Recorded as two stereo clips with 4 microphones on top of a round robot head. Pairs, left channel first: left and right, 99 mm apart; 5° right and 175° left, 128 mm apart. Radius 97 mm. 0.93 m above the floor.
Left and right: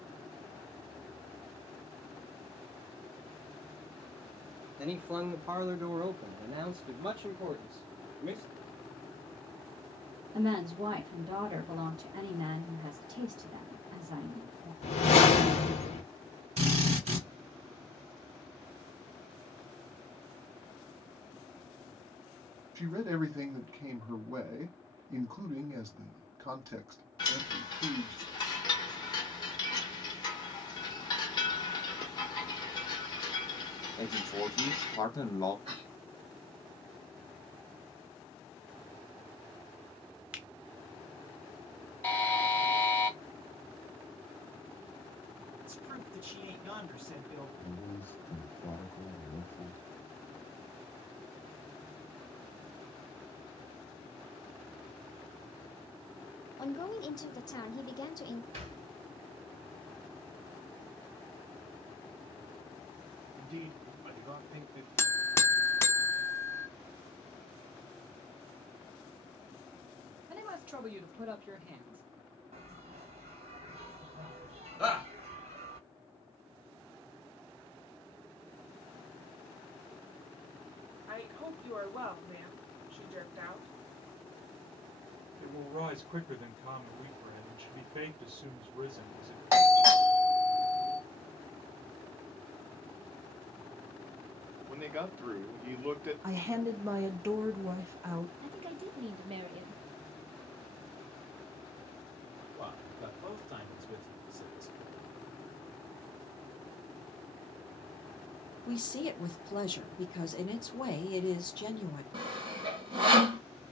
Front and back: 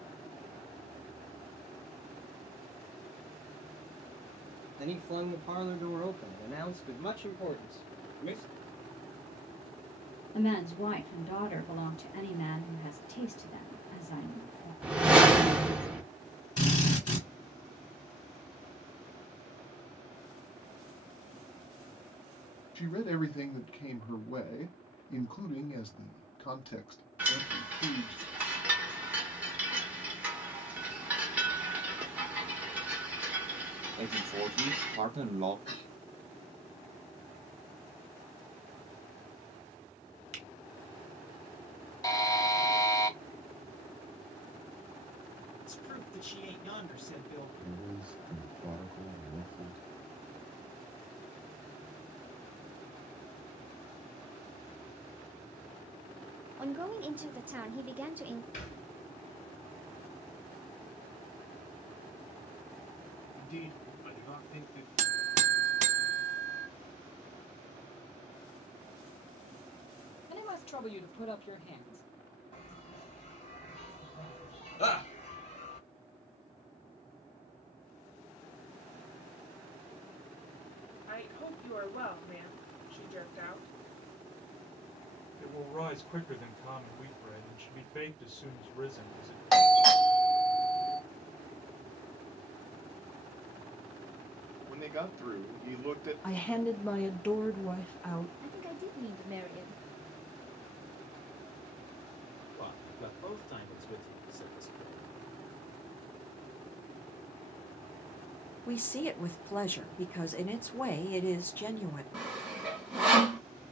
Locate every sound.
4.8 s a man speaking: 170° right, 1.0 m; by 8.4 s 35° right, 1.3 m
10.3 s a woman speaking: 40° right, 0.9 m
14.8 s a whoosh: 95° left, 0.7 m
16.6 s a drill: 65° right, 1.9 m
22.8 s a man speaking: 40° right, 1.1 m
27.2 s a chime: 105° left, 0.6 m
34.0 s a man speaking: 140° left, 0.8 m
35.6 s a cough: 55° right, 1.9 m
40.3 s a finger snap: 165° right, 1.1 m
42.0 s a buzzer: 35° left, 0.7 m
45.6 s a man speaking: 15° right, 2 m
47.6 s a man speaking: 110° left, 0.8 m
56.6 s a woman speaking: 105° left, 0.7 m
58.5 s a thud: 50° right, 1.8 m
63.4 s a man speaking: 30° right, 1.4 m
65.0 s a buzzer: 155° left, 0.5 m
70.3 s a man speaking: 20° right, 1.0 m
72.5 s a bell: 60° right, 1.5 m
74.8 s a shout: 10° right, 1.3 m
81.1 s a woman speaking: 15° right, 1.8 m
85.4 s a man speaking: 70° right, 1.3 m
89.5 s a doorbell: 90° right, 1.2 m
94.7 s a man speaking: 145° right, 0.9 m
96.2 s a woman speaking: 70° right, 0.7 m
98.4 s a woman speaking: 110° right, 0.9 m
102.6 s a man speaking: 20° right, 1.8 m
108.7 s a woman speaking: 65° left, 0.6 m
112.1 s sawing: 100° right, 1.0 m